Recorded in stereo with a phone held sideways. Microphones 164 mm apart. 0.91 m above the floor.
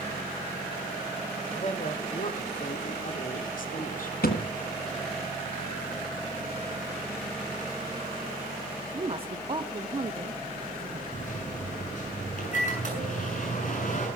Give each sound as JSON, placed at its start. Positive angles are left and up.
{"t": 1.5, "sound": "a woman speaking", "side_deg": 50, "distance_m": 3.5}
{"t": 4.2, "sound": "a thud", "side_deg": 75, "distance_m": 2.5}
{"t": 8.9, "sound": "a woman speaking", "side_deg": -35, "distance_m": 1.1}
{"t": 11.1, "sound": "a microwave", "side_deg": 55, "distance_m": 7.0}